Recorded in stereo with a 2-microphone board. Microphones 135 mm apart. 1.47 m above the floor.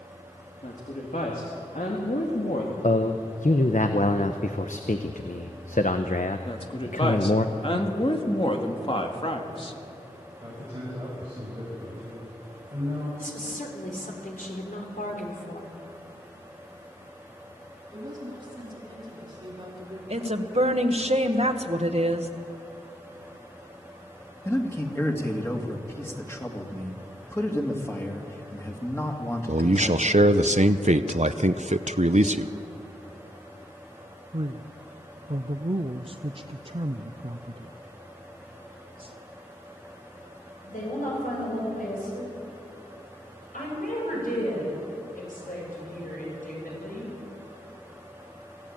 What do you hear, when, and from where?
0.6 s a woman speaking: 65° left (ahead or behind), 2.5 m; by 2.7 s 80° left, 2.5 m
2.8 s a man speaking: 65° left (ahead or behind), 0.9 m
6.5 s a woman speaking: 40° left (ahead or behind), 2 m
10.4 s a man speaking: 20° right (ahead or behind), 6.5 m
13.2 s a woman speaking: 80° left, 3.5 m
17.9 s a woman speaking: 35° right (ahead or behind), 4 m
20.1 s a woman speaking: 50° right (ahead or behind), 1.5 m
24.4 s a man speaking: 20° left (ahead or behind), 2.5 m
29.5 s a man speaking: 60° right (ahead or behind), 0.6 m
34.3 s a man speaking: 40° right (ahead or behind), 0.5 m
40.7 s a woman speaking: 85° left, 7 m
43.5 s a woman speaking: 85° left, 6.5 m